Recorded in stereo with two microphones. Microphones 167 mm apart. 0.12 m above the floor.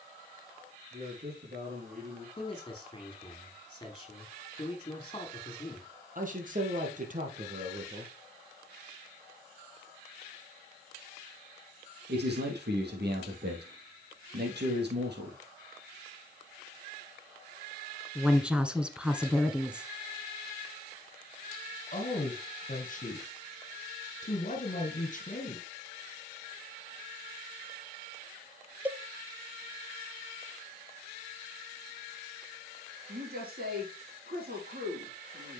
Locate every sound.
0.9 s a man speaking: 55° right (ahead or behind), 3.5 m
2.4 s a man speaking: 25° left (ahead or behind), 5 m
6.2 s a man speaking: 50° right (ahead or behind), 3 m
12.1 s a man speaking: 70° right (ahead or behind), 4 m
18.1 s a woman speaking: 5° right (ahead or behind), 1.4 m
21.9 s a woman speaking: 50° left (ahead or behind), 1.9 m
28.9 s a cowbell: 10° right (ahead or behind), 0.6 m
33.1 s a woman speaking: 60° right (ahead or behind), 5.5 m